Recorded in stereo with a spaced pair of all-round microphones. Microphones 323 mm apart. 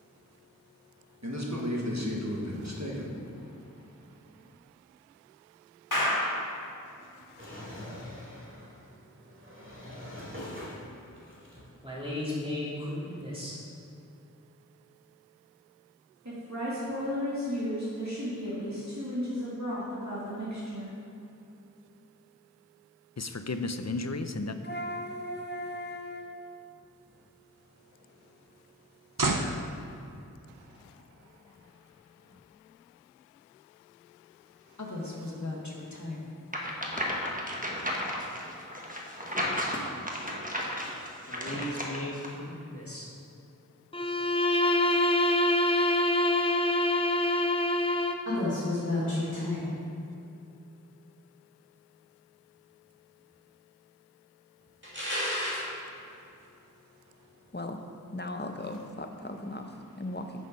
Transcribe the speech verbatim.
In this belief, they seem to have been mistaken. My lady's maid could be this. If rice boiler is used, there should be at least two inches of broth above the mixture. His forgiveness of injuries and the... Others was about to retain. Others was about to retain. Well, now I'll go, thought Pelkenov, and walking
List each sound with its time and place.
1.2 s a man speaking: 55° right (ahead or behind), 1.5 m
5.9 s a clap: 75° left (ahead or behind), 2.0 m
7.4 s a drawer: 40° right (ahead or behind), 1.9 m
11.8 s a man speaking: 15° right (ahead or behind), 3 m
16.2 s a woman speaking: 55° right (ahead or behind), 2.0 m
23.2 s a man speaking: 55° left (ahead or behind), 0.5 m
24.6 s a flute: 30° left (ahead or behind), 0.6 m
29.2 s a door slam: 75° right (ahead or behind), 0.6 m
34.8 s a woman speaking: 60° left (ahead or behind), 1.6 m
36.5 s a rattle: 25° right (ahead or behind), 1.1 m
41.3 s a man speaking: 45° left (ahead or behind), 1.7 m
43.9 s a violin: 15° left (ahead or behind), 0.5 m
48.2 s a woman speaking: 35° left (ahead or behind), 2.5 m
54.8 s crushing: 35° right (ahead or behind), 2.5 m
57.5 s a woman speaking: 30° left (ahead or behind), 0.6 m